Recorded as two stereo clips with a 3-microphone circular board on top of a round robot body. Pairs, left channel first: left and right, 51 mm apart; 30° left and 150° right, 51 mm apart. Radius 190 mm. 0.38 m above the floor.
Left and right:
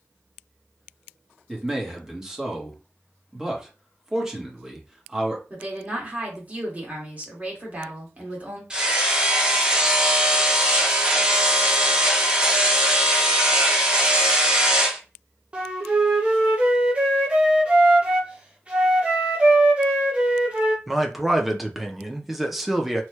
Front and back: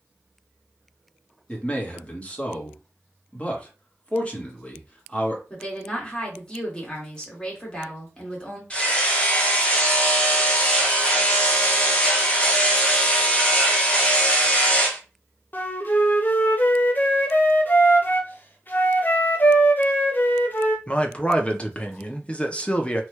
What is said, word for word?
It may have been so, but fortunately, our... But they did not hide the view of the armies arrayed for battle, and with only... My private opinion is that Sylvia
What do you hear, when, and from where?
1.5 s a man speaking: 15° right, 1.5 m
5.5 s a woman speaking: 40° right, 1.9 m
8.7 s hammering: 30° right, 1.2 m
15.5 s a flute: 25° right, 0.5 m
20.9 s a man speaking: 10° right, 0.8 m